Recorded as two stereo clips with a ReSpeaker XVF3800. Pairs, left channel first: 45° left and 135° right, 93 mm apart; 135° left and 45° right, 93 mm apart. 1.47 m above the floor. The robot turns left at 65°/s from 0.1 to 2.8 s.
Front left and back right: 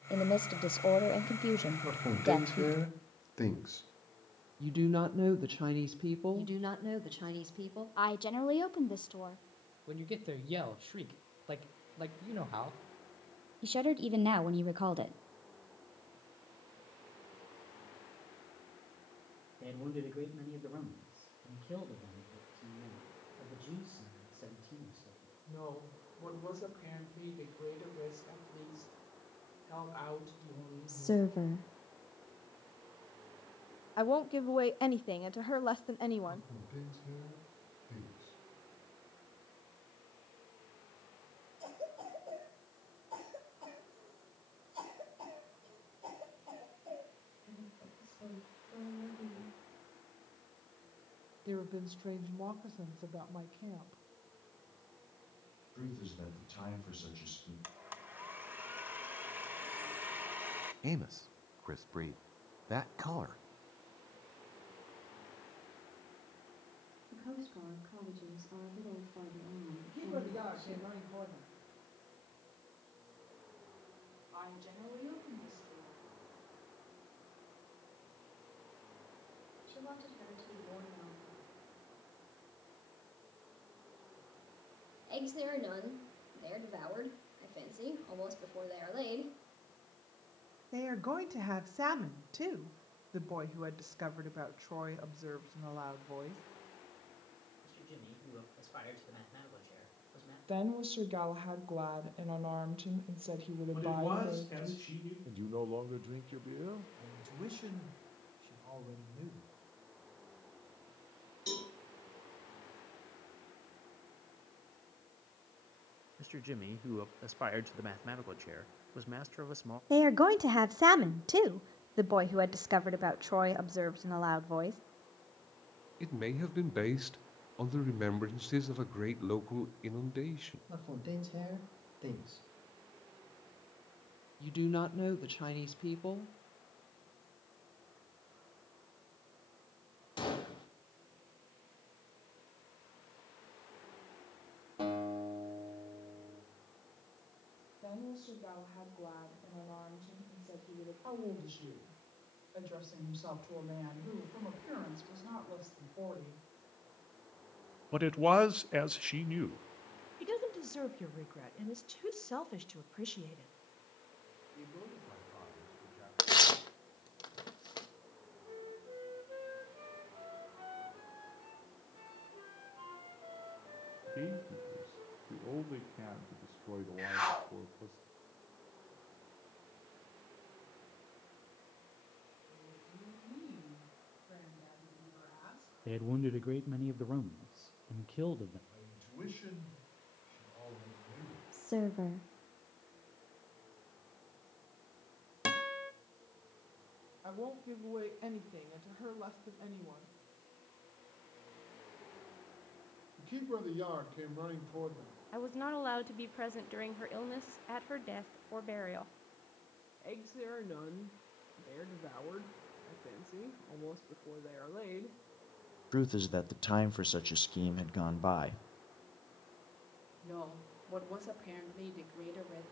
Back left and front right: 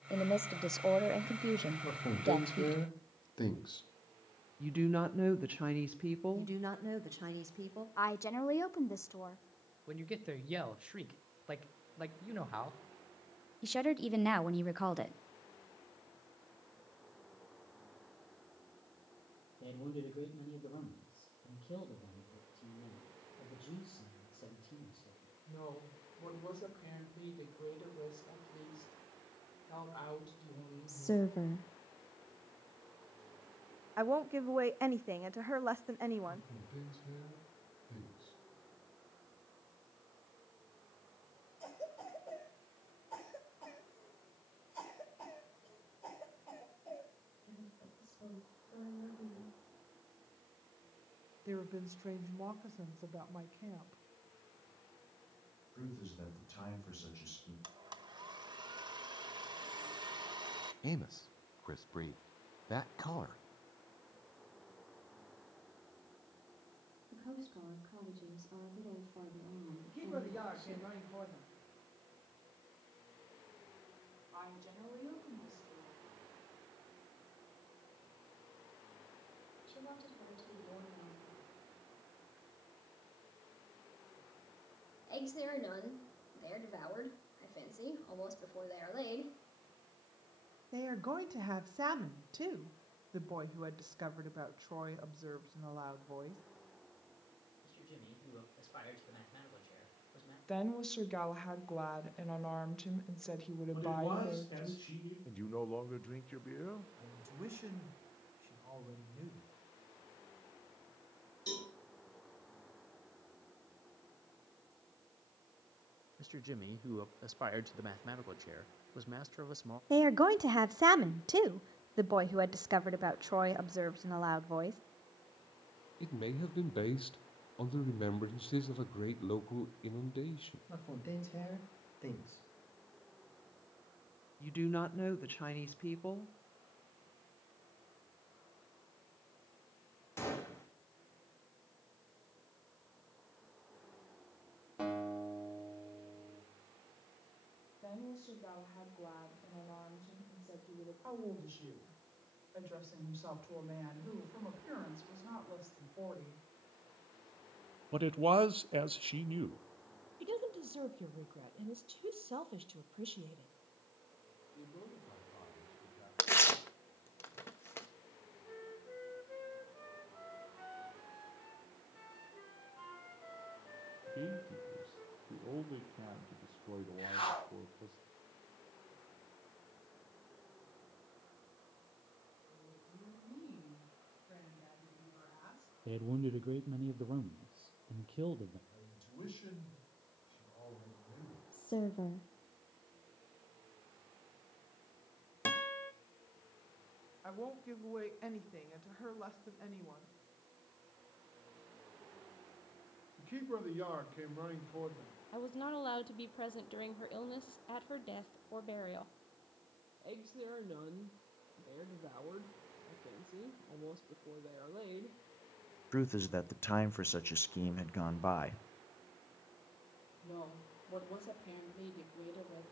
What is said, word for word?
In the midst of disorder and confusion doth he their things. You do not know the Chinese people? You do not know the Chinese people? I generally open this door. When you get there, yell, shriek, like, like you know how. He shuddered even now when he recalled it. They had wounded a great many of the Romans, and killed of them fifteen men. Of the Jews' side, seventeen or so. No, what was apparently the greater risk at least held out the only server. I won't give away anything, and to her less than anyone. Things here, things. There have been strange moccasins about my camp. Truth is that the time for such a scheme. Amos, Chris breathed. That color. The Coast Guard cottages are a little farther on. Keeper of the yard came running toward them. I generally open this door. She wanted her to be warned of. Eggs there are none. They are devoured, I fancy, almost before they are laid. They are going to have salmon, too, the boy who had discovered about Troy observed in a loud voice. Mister Jimmy, who aspired to the mathematical chair, was met. Then was Sir Galahad glad, and unarmed him, and said he would abide but it was as she... And you no longer drink your beer? An intuition she already knew. Mister Jimmy, who aspired to the mathematical chair, was master of a small... They are going to have salmon, too, the boy who had discovered about Troy observed in a loud voice. It may have been based on the remembrances of a great local inundation. La Fontaine's hair, things. You do not know the Chinese people? Then was Sir Galahad glad, and unarmed him, and said he would... How old is you? Addressing himself to a man who, from appearance, was not less than forty. But it was as she knew. He doesn't deserve your regret, and is too selfish to appreciate it. Gamekeepers do all they can to destroy the lives of poor pussy. They had wounded a great many of the Romans, and killed of them. By intuition, she already knew. Server. I won't give away anything, and to her less than anyone. The keeper of the yard came running toward them. I was not allowed to be present during her illness, at her death, or burial. Eggs there are none. They are devoured, I fancy, almost before they are laid. Truth is that the time for such a scheme had gone by. No, what was apparently the greater risk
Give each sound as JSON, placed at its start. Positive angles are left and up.
{"t": 0.1, "sound": "a woman speaking", "azimuth_deg": 90, "distance_m": 0.5}
{"t": 1.8, "sound": "a man speaking", "azimuth_deg": 165, "distance_m": 1.7}
{"t": 4.6, "sound": "a woman speaking", "azimuth_deg": -115, "distance_m": 0.6}
{"t": 6.3, "sound": "a woman speaking", "azimuth_deg": -100, "distance_m": 1.9}
{"t": 8.0, "sound": "a woman speaking", "azimuth_deg": 75, "distance_m": 0.8}
{"t": 9.9, "sound": "a man speaking", "azimuth_deg": -125, "distance_m": 1.3}
{"t": 13.6, "sound": "a woman speaking", "azimuth_deg": -135, "distance_m": 0.8}
{"t": 19.6, "sound": "a man speaking", "azimuth_deg": 145, "distance_m": 3.0}
{"t": 25.5, "sound": "a woman speaking", "azimuth_deg": 100, "distance_m": 6.5}
{"t": 30.9, "sound": "a woman speaking", "azimuth_deg": 85, "distance_m": 0.9}
{"t": 34.0, "sound": "a woman speaking", "azimuth_deg": 20, "distance_m": 0.5}
{"t": 36.3, "sound": "a man speaking", "azimuth_deg": 105, "distance_m": 8.0}
{"t": 41.6, "sound": "a cough", "azimuth_deg": -155, "distance_m": 6.0}
{"t": 47.4, "sound": "a woman speaking", "azimuth_deg": 115, "distance_m": 6.0}
{"t": 51.5, "sound": "a woman speaking", "azimuth_deg": -105, "distance_m": 1.4}
{"t": 55.8, "sound": "a man speaking", "azimuth_deg": 80, "distance_m": 5.5}
{"t": 57.6, "sound": "a blender", "azimuth_deg": -70, "distance_m": 0.9}
{"t": 60.8, "sound": "a man speaking", "azimuth_deg": 175, "distance_m": 0.6}
{"t": 67.1, "sound": "a woman speaking", "azimuth_deg": -95, "distance_m": 3.5}
{"t": 69.8, "sound": "a man speaking", "azimuth_deg": -135, "distance_m": 3.0}
{"t": 74.3, "sound": "a woman speaking", "azimuth_deg": -105, "distance_m": 5.0}
{"t": 79.7, "sound": "a woman speaking", "azimuth_deg": 115, "distance_m": 6.0}
{"t": 85.1, "sound": "a woman speaking", "azimuth_deg": -175, "distance_m": 3.0}
{"t": 90.7, "sound": "a woman speaking", "azimuth_deg": -90, "distance_m": 1.2}
{"t": 97.6, "sound": "a man speaking", "azimuth_deg": 95, "distance_m": 9.5}
{"t": 100.5, "sound": "a woman speaking", "azimuth_deg": -140, "distance_m": 1.7}
{"t": 103.7, "sound": "a man speaking", "azimuth_deg": 100, "distance_m": 5.0}
{"t": 105.2, "sound": "a man speaking", "azimuth_deg": -145, "distance_m": 0.9}
{"t": 107.0, "sound": "a man speaking", "azimuth_deg": -105, "distance_m": 2.5}
{"t": 111.5, "sound": "a cowbell", "azimuth_deg": 90, "distance_m": 8.5}
{"t": 116.2, "sound": "a man speaking", "azimuth_deg": -80, "distance_m": 0.6}
{"t": 119.9, "sound": "a woman speaking", "azimuth_deg": -90, "distance_m": 0.5}
{"t": 126.0, "sound": "a man speaking", "azimuth_deg": 140, "distance_m": 0.9}
{"t": 130.7, "sound": "a man speaking", "azimuth_deg": -165, "distance_m": 3.0}
{"t": 134.4, "sound": "a woman speaking", "azimuth_deg": 65, "distance_m": 1.0}
{"t": 140.2, "sound": "a gunshot", "azimuth_deg": 75, "distance_m": 2.5}
{"t": 144.8, "sound": "a guitar", "azimuth_deg": -125, "distance_m": 4.0}
{"t": 147.8, "sound": "a woman speaking", "azimuth_deg": 80, "distance_m": 3.5}
{"t": 151.0, "sound": "a woman speaking", "azimuth_deg": -110, "distance_m": 6.0}
{"t": 157.9, "sound": "a man speaking", "azimuth_deg": -55, "distance_m": 0.7}
{"t": 160.2, "sound": "a woman speaking", "azimuth_deg": -40, "distance_m": 1.3}
{"t": 164.5, "sound": "a man speaking", "azimuth_deg": 115, "distance_m": 3.5}
{"t": 166.2, "sound": "tearing paper", "azimuth_deg": 75, "distance_m": 1.1}
{"t": 168.4, "sound": "a flute", "azimuth_deg": -125, "distance_m": 6.0}
{"t": 174.1, "sound": "a man speaking", "azimuth_deg": -75, "distance_m": 1.3}
{"t": 177.0, "sound": "a whoosh", "azimuth_deg": 145, "distance_m": 4.0}
{"t": 182.5, "sound": "a woman speaking", "azimuth_deg": 85, "distance_m": 8.0}
{"t": 185.8, "sound": "a man speaking", "azimuth_deg": -50, "distance_m": 0.7}
{"t": 188.7, "sound": "a man speaking", "azimuth_deg": 115, "distance_m": 5.5}
{"t": 191.5, "sound": "a woman speaking", "azimuth_deg": 145, "distance_m": 0.8}
{"t": 195.4, "sound": "a guitar", "azimuth_deg": 165, "distance_m": 1.3}
{"t": 197.2, "sound": "a woman speaking", "azimuth_deg": -140, "distance_m": 2.5}
{"t": 203.2, "sound": "a man speaking", "azimuth_deg": -115, "distance_m": 3.0}
{"t": 205.3, "sound": "a woman speaking", "azimuth_deg": 110, "distance_m": 0.9}
{"t": 210.0, "sound": "a woman speaking", "azimuth_deg": -20, "distance_m": 0.9}
{"t": 215.9, "sound": "a man speaking", "azimuth_deg": 70, "distance_m": 0.6}
{"t": 220.2, "sound": "a woman speaking", "azimuth_deg": 140, "distance_m": 3.0}